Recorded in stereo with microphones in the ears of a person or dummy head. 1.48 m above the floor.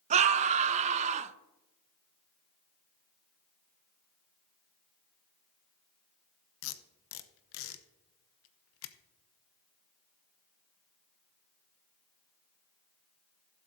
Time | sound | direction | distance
0.1 | a scream | 35° right (ahead or behind) | 0.6 m
6.6 | tape being pulled | 75° left (ahead or behind) | 0.8 m